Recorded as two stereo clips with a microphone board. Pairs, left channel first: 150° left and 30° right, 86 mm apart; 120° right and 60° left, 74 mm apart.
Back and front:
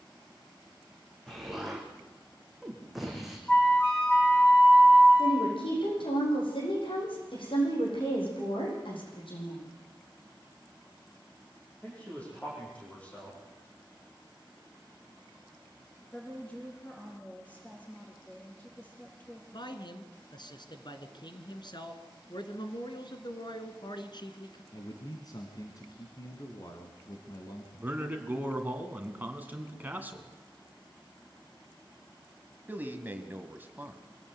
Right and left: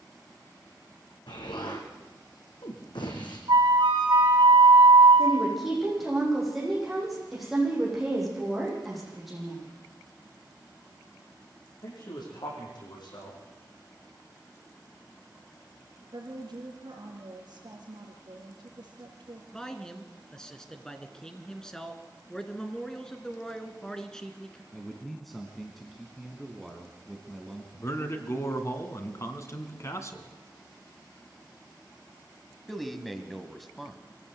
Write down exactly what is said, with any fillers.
Then he would keep him till Uncle Sidney comes, if somebody would pay his board? Asked Virginia. I think she was talking to herself. Beverly drew her arm away spasmodically and took a step forward. By him, assisted by the king himself, were the memorials of the royal party chiefly. I would need something to keep me underwater with my lump. Bernadette Gore Hall and Coniston Castle. Billy made no response.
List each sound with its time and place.
1.3 s an explosion: 120° right, 4.5 m
3.5 s a flute: 70° left, 4.5 m
5.2 s a woman speaking: 150° left, 8.5 m
11.8 s a man speaking: 135° right, 10 m
16.1 s a woman speaking: 75° left, 4 m
19.5 s a man speaking: 160° left, 2 m
24.7 s a man speaking: 150° left, 1.9 m
27.7 s a man speaking: 95° right, 2.5 m
32.7 s a man speaking: 35° right, 1.4 m